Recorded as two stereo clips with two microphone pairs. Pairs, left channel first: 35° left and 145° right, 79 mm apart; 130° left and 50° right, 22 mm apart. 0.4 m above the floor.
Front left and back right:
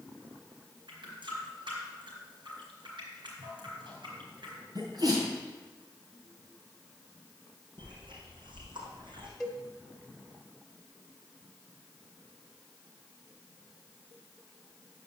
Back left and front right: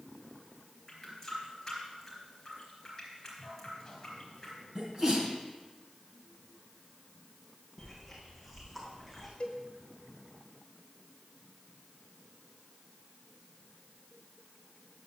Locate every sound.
0.9 s a running tap: 160° right, 4 m
4.8 s a sneeze: 115° right, 3 m
7.8 s chewing: 145° right, 3.5 m
9.4 s a cowbell: 125° left, 1.6 m